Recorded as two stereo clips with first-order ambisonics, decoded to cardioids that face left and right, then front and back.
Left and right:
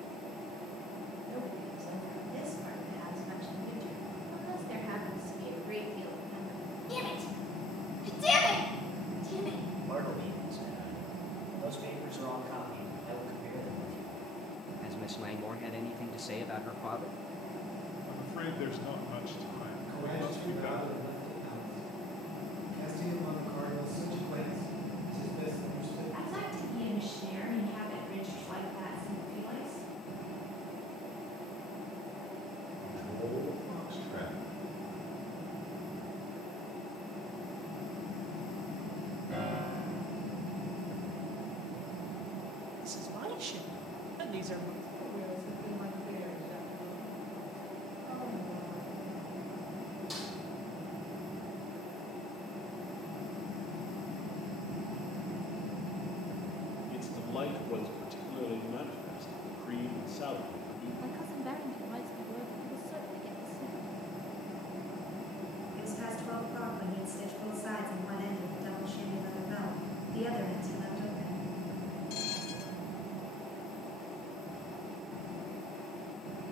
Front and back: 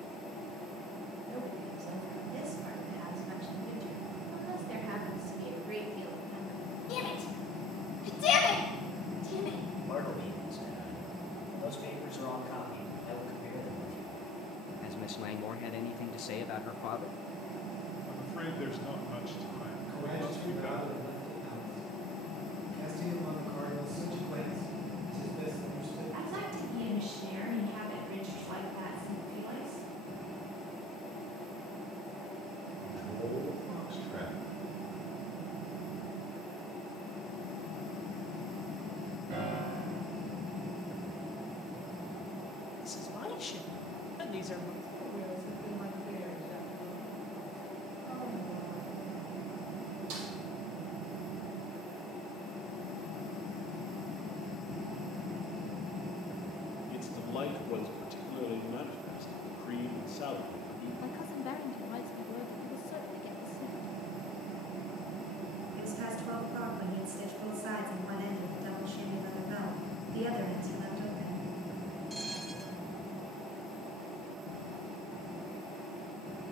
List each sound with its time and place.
1.3 s a woman speaking: 125° right, 4.5 m
6.9 s a shout: 10° left, 1.7 m
9.9 s a man speaking: 50° right, 4 m
14.8 s a man speaking: 10° left, 0.5 m
18.1 s a man speaking: 75° left, 1.7 m
19.8 s a man speaking: 110° right, 4.5 m
26.1 s a woman speaking: 175° right, 4.5 m
32.8 s a man speaking: 115° right, 5 m
39.3 s a piano: 155° right, 6 m
42.8 s a woman speaking: 65° right, 1.2 m
44.8 s a woman speaking: 90° right, 6 m
50.1 s a snare drum: 165° right, 5.5 m
56.9 s a man speaking: 25° left, 1.8 m
61.0 s a woman speaking: 10° right, 1.2 m
65.8 s a woman speaking: 175° right, 5.5 m
72.1 s a bell: 95° left, 0.7 m